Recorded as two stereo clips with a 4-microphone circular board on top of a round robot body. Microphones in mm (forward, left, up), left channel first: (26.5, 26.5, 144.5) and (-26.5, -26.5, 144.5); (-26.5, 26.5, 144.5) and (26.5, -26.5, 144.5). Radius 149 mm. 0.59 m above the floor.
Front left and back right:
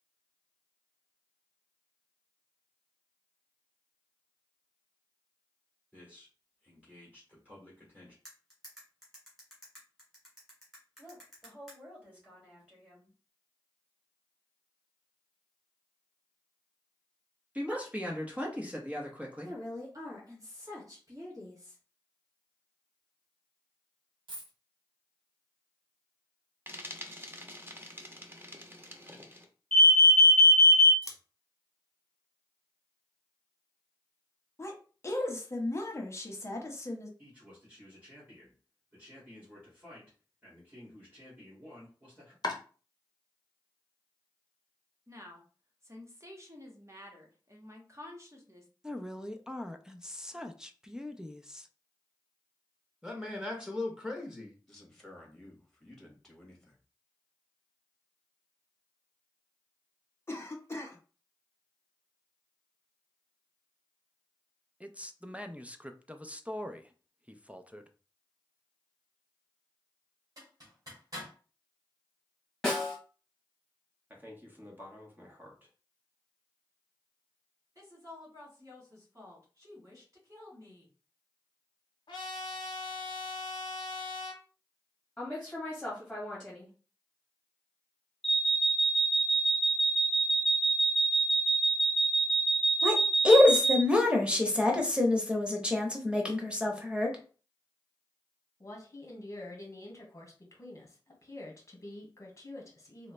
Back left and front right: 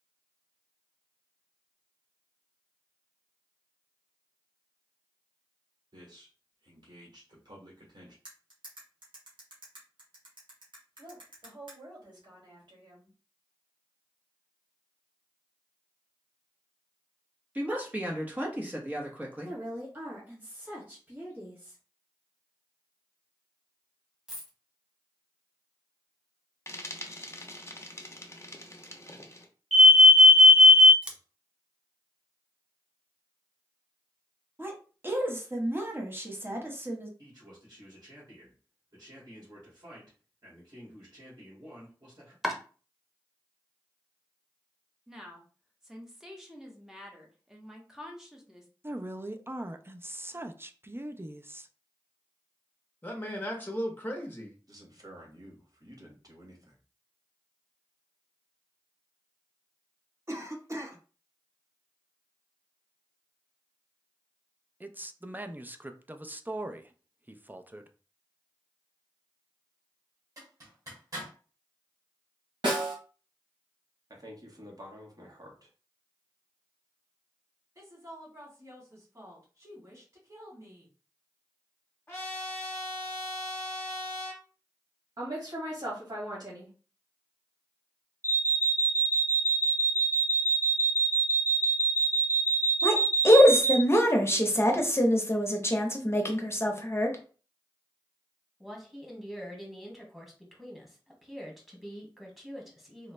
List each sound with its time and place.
5.9 s a man speaking: 65° right, 1.7 m
8.2 s cutlery clinking: 45° right, 2.0 m
11.0 s a woman speaking: 60° right, 2.5 m
17.6 s a woman speaking: 85° right, 1.1 m
19.4 s a woman speaking: 105° right, 1.7 m
24.3 s a dropped coin: 120° right, 1.2 m
26.7 s frying: 175° left, 0.9 m
29.7 s an alarm: 30° left, 1.3 m
31.0 s scissors: 30° left, 1.4 m
34.6 s a woman speaking: 5° left, 1.1 m
37.2 s a man speaking: 65° right, 2.5 m
42.4 s chopping: 45° left, 0.9 m
45.1 s a woman speaking: 125° right, 1.2 m
48.8 s a woman speaking: 60° right, 0.6 m
53.0 s a man speaking: 155° left, 1.0 m
54.7 s a man speaking: 40° right, 1.5 m
60.3 s a cough: 5° right, 1.2 m
64.8 s a man speaking: 80° right, 0.6 m
70.4 s a zipper: 90° right, 1.8 m
72.6 s a snare drum: 40° right, 1.4 m
74.1 s a man speaking: 70° right, 1.2 m
77.8 s a woman speaking: 90° right, 2.5 m
82.1 s a trumpet: 70° left, 0.8 m
85.2 s a woman speaking: 40° right, 1.6 m
88.2 s an alarm: 30° right, 0.7 m
92.8 s a woman speaking: 155° left, 1.1 m
98.6 s a woman speaking: 45° left, 1.4 m